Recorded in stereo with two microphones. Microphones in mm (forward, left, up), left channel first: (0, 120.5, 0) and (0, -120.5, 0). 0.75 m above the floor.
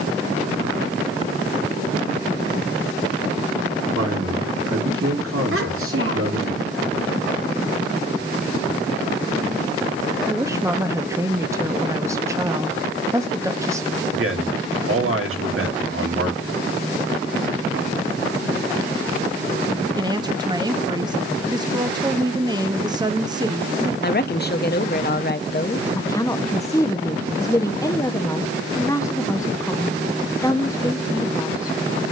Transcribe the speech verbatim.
Finally, I became conscious of another. I wish Mama had trained me to it when I was a child. As the Duchess. Again, all eyes were bent on Margaret. In answer to my inquiries, this girl told me the name of the southern city. I reckon she'll get over it all right, though. I cannot conceive of you as living any other life than that of a house of commons, thumbs straight from the heart.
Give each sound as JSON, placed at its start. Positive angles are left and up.
{"t": 4.0, "sound": "a man speaking", "side_deg": -65, "distance_m": 2.5}
{"t": 5.5, "sound": "a child speaking", "side_deg": -55, "distance_m": 0.8}
{"t": 10.3, "sound": "a woman speaking", "side_deg": -10, "distance_m": 0.6}
{"t": 14.1, "sound": "a man speaking", "side_deg": -60, "distance_m": 1.8}
{"t": 20.0, "sound": "a woman speaking", "side_deg": -15, "distance_m": 0.8}
{"t": 24.0, "sound": "a woman speaking", "side_deg": 45, "distance_m": 0.5}
{"t": 26.0, "sound": "a woman speaking", "side_deg": 15, "distance_m": 0.8}